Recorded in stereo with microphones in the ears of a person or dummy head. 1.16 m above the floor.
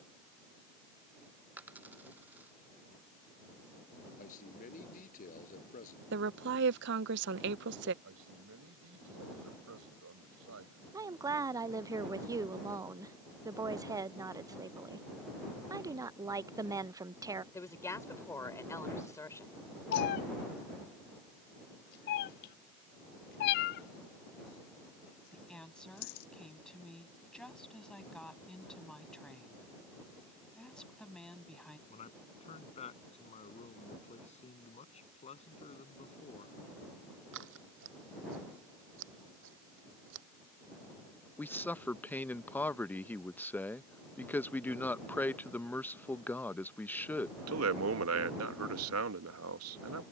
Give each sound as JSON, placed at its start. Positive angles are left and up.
{"t": 1.6, "sound": "a dropped coin", "side_deg": -5}
{"t": 4.2, "sound": "a man speaking", "side_deg": 45}
{"t": 6.1, "sound": "a woman speaking", "side_deg": -50}
{"t": 8.0, "sound": "a man speaking", "side_deg": -75}
{"t": 10.9, "sound": "a woman speaking", "side_deg": -15}
{"t": 17.5, "sound": "a woman speaking", "side_deg": 10}
{"t": 19.9, "sound": "a cat meowing", "side_deg": 45}
{"t": 25.3, "sound": "a woman speaking", "side_deg": 0}
{"t": 31.9, "sound": "a man speaking", "side_deg": 30}
{"t": 37.3, "sound": "scissors", "side_deg": -65}
{"t": 41.4, "sound": "a man speaking", "side_deg": 5}
{"t": 47.4, "sound": "a man speaking", "side_deg": -75}